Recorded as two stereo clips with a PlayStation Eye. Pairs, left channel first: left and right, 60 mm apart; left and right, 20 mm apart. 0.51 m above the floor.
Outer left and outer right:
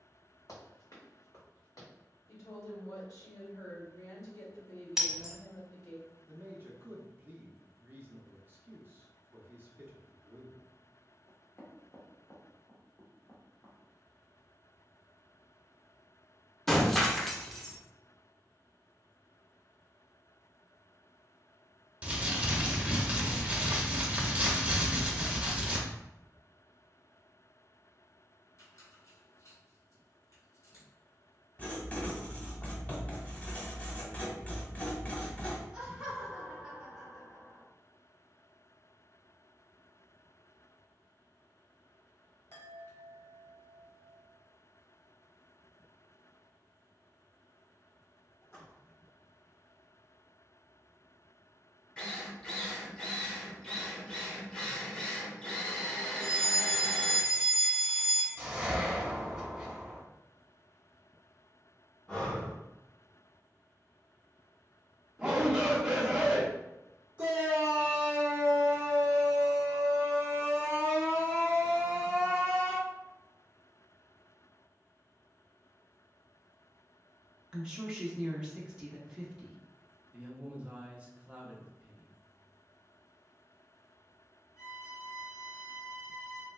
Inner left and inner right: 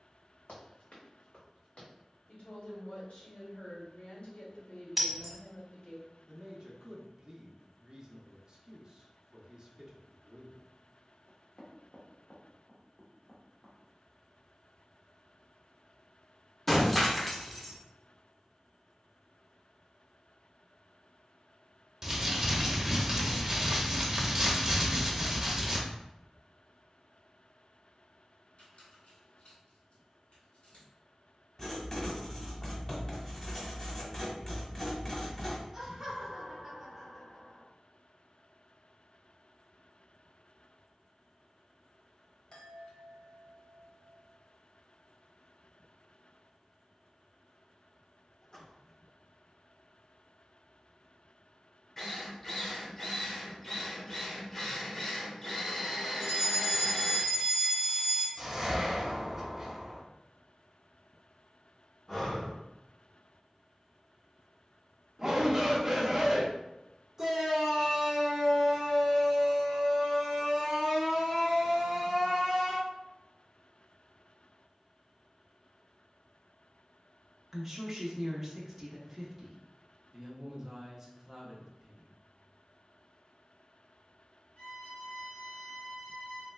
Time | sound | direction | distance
0.5 | running footsteps | 70° left (ahead or behind) | 1.6 m
2.3 | a woman speaking | 70° left (ahead or behind) | 2.0 m
5.0 | breaking glass | 5° right (ahead or behind) | 0.8 m
6.3 | a man speaking | 35° right (ahead or behind) | 0.7 m
11.3 | knocking | 45° left (ahead or behind) | 1.0 m
16.7 | breaking glass | 5° left (ahead or behind) | 0.6 m
22.0 | crumpling | 20° right (ahead or behind) | 0.8 m
28.6 | a squeak | 70° left (ahead or behind) | 1.8 m
31.6 | writing | 25° left (ahead or behind) | 1.1 m
35.7 | laughter | 10° right (ahead or behind) | 1.2 m
42.5 | a chime | 40° left (ahead or behind) | 0.9 m
48.4 | a splash | 40° left (ahead or behind) | 1.5 m
52.0 | a drill | 15° left (ahead or behind) | 1.0 m
56.2 | a fire alarm | 25° right (ahead or behind) | 1.7 m
58.4 | a whoosh | 15° right (ahead or behind) | 0.9 m
62.1 | breathing | 15° left (ahead or behind) | 1.3 m
65.2 | a shout | 15° right (ahead or behind) | 0.7 m
67.2 | a shout | 20° right (ahead or behind) | 1.3 m
77.5 | a woman speaking | 10° right (ahead or behind) | 0.7 m
80.1 | a man speaking | 20° right (ahead or behind) | 0.7 m
84.6 | a violin | 65° left (ahead or behind) | 0.9 m